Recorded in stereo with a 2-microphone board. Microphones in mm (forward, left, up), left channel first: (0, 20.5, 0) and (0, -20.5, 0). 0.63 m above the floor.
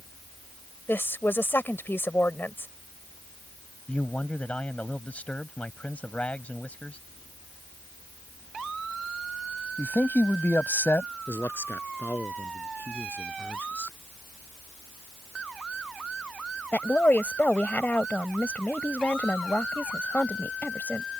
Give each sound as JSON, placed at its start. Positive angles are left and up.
{"t": 0.9, "sound": "a woman speaking", "side_deg": 75}
{"t": 3.9, "sound": "a man speaking", "side_deg": 35}
{"t": 9.8, "sound": "a man speaking", "side_deg": 65}
{"t": 11.3, "sound": "a man speaking", "side_deg": 80}
{"t": 16.7, "sound": "a woman speaking", "side_deg": 50}